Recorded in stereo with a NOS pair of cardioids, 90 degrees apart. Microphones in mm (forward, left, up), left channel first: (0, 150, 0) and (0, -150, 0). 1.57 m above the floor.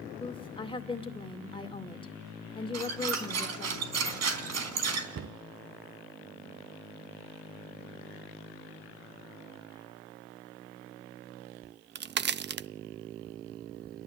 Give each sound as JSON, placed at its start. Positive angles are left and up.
{"t": 0.2, "sound": "a woman speaking", "azimuth_deg": 15, "distance_m": 2.5}
{"t": 2.7, "sound": "a squeak", "azimuth_deg": -60, "distance_m": 3.5}
{"t": 5.2, "sound": "a cupboard door", "azimuth_deg": -45, "distance_m": 0.9}
{"t": 11.6, "sound": "a crack", "azimuth_deg": -35, "distance_m": 0.5}